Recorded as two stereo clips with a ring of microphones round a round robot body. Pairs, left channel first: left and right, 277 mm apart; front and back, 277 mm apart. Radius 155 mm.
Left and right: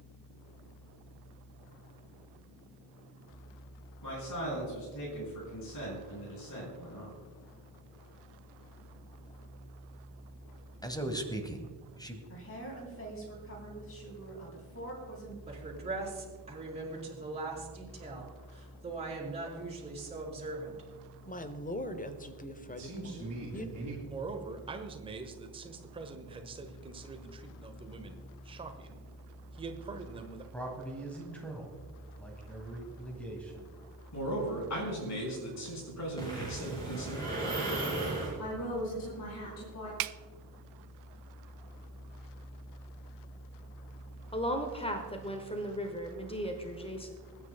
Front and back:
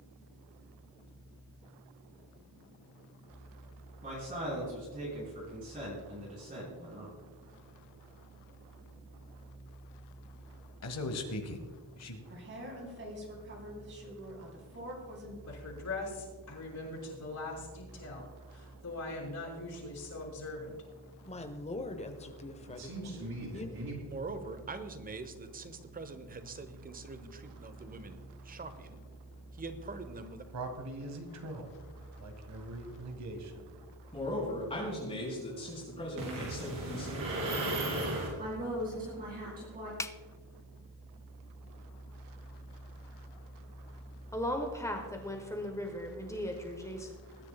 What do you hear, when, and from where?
4.0 s a man speaking: 115° left, 5.5 m
10.8 s a man speaking: 15° left, 1.7 m
12.3 s a woman speaking: 130° left, 3.5 m
15.5 s a woman speaking: 20° right, 5 m
21.2 s a woman speaking: 50° left, 1.1 m
22.7 s a man speaking: 155° right, 6.5 m
24.1 s a man speaking: 150° right, 1.2 m
30.5 s a man speaking: 175° left, 2 m
34.1 s a man speaking: 70° left, 4.5 m
36.2 s breathing: 165° left, 5.5 m
38.4 s a woman speaking: 120° left, 3 m
40.0 s a snare drum: 80° right, 0.6 m
44.3 s a woman speaking: 65° left, 1.3 m